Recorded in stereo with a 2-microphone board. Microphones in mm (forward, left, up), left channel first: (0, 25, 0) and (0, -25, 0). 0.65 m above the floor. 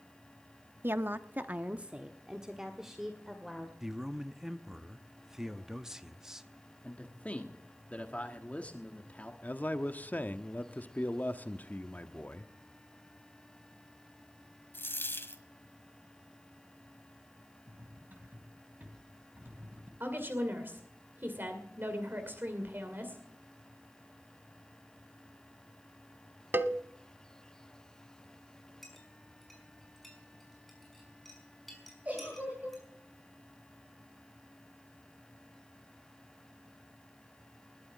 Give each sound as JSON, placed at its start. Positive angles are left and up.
{"t": 0.8, "sound": "a woman speaking", "side_deg": -50, "distance_m": 0.8}
{"t": 3.8, "sound": "a man speaking", "side_deg": -10, "distance_m": 0.7}
{"t": 6.8, "sound": "a man speaking", "side_deg": 25, "distance_m": 1.5}
{"t": 9.4, "sound": "a man speaking", "side_deg": 35, "distance_m": 0.9}
{"t": 14.7, "sound": "a dropped coin", "side_deg": 50, "distance_m": 1.8}
{"t": 17.7, "sound": "cutlery clinking", "side_deg": -40, "distance_m": 3.0}
{"t": 20.0, "sound": "a woman speaking", "side_deg": -45, "distance_m": 2.0}
{"t": 26.5, "sound": "a cowbell", "side_deg": -45, "distance_m": 0.8}
{"t": 28.8, "sound": "a clink", "side_deg": 5, "distance_m": 5.0}
{"t": 32.0, "sound": "a giggle", "side_deg": -30, "distance_m": 8.5}